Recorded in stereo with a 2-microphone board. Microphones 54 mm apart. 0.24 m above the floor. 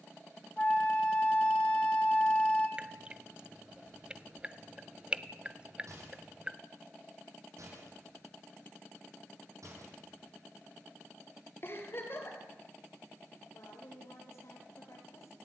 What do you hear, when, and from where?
0.6 s a flute: 20° left (ahead or behind), 3 m
2.8 s dripping: 15° right (ahead or behind), 0.9 m
5.9 s a rattle: 65° right (ahead or behind), 8 m
11.6 s a giggle: 45° left (ahead or behind), 5 m
13.5 s a woman speaking: 55° left (ahead or behind), 8.5 m